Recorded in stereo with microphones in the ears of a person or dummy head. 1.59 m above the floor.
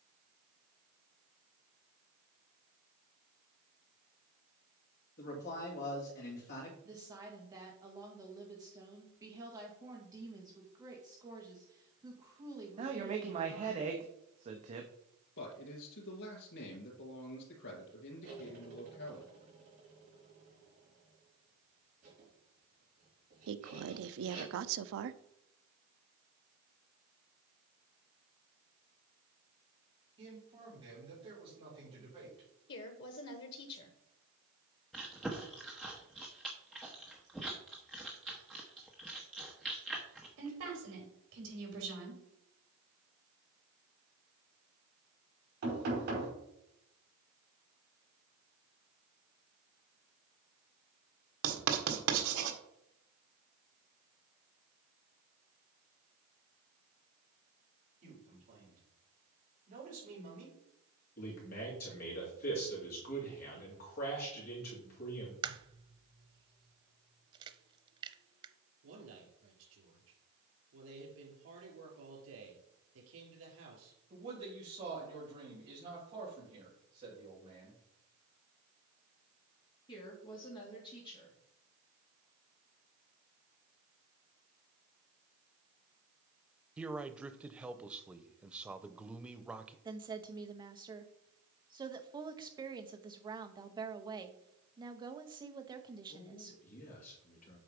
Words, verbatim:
The reply was an emphatic decided that along the livid stone beheld I horned demons with great scourges, who cruelly were "Now you're making my head mine." ache," said Tip. But it is to the last name that belongs the credit of indicating the locality. He could if he ever got so far. He informed him that there was nothing to debate. Here was another teacher. And fasten it, continued Brajan. Hugh complained. Notice me, Mummy? Bleak Magta made a fist of his good hand and crashed it into Priam. One night, Prince George, when they had been hard at work all day, they came to the house. "The wood that you saw in your dream is not far from here," said the old man. Here was another teacher. Here I drifted helplessly and saw the gloomy rocky. Then said to me the master, "So that full experience of this round thou bear away. Now go and see what their condition is." "Oh, yes," returned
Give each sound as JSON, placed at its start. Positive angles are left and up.
{"t": 5.2, "sound": "a man speaking", "side_deg": 60, "distance_m": 2.5}
{"t": 6.8, "sound": "a woman speaking", "side_deg": -15, "distance_m": 1.9}
{"t": 12.8, "sound": "a man speaking", "side_deg": -35, "distance_m": 0.9}
{"t": 15.4, "sound": "a man speaking", "side_deg": 65, "distance_m": 2.5}
{"t": 18.2, "sound": "cutlery clinking", "side_deg": -40, "distance_m": 5.0}
{"t": 23.5, "sound": "a woman speaking", "side_deg": -70, "distance_m": 0.6}
{"t": 30.2, "sound": "a man speaking", "side_deg": -20, "distance_m": 4.0}
{"t": 32.7, "sound": "a woman speaking", "side_deg": 60, "distance_m": 1.1}
{"t": 34.9, "sound": "chewing", "side_deg": 5, "distance_m": 1.0}
{"t": 40.4, "sound": "a woman speaking", "side_deg": -70, "distance_m": 4.5}
{"t": 45.6, "sound": "knocking", "side_deg": -50, "distance_m": 5.0}
{"t": 51.4, "sound": "writing", "side_deg": -75, "distance_m": 1.4}
{"t": 58.0, "sound": "a man speaking", "side_deg": -40, "distance_m": 5.0}
{"t": 61.2, "sound": "a man speaking", "side_deg": 50, "distance_m": 3.0}
{"t": 65.4, "sound": "a crack", "side_deg": -25, "distance_m": 0.6}
{"t": 68.8, "sound": "a man speaking", "side_deg": -85, "distance_m": 3.5}
{"t": 74.1, "sound": "a man speaking", "side_deg": -30, "distance_m": 3.5}
{"t": 79.9, "sound": "a woman speaking", "side_deg": 30, "distance_m": 2.5}
{"t": 86.8, "sound": "a man speaking", "side_deg": -10, "distance_m": 0.6}
{"t": 89.8, "sound": "a woman speaking", "side_deg": -20, "distance_m": 0.9}
{"t": 96.1, "sound": "a man speaking", "side_deg": 45, "distance_m": 2.5}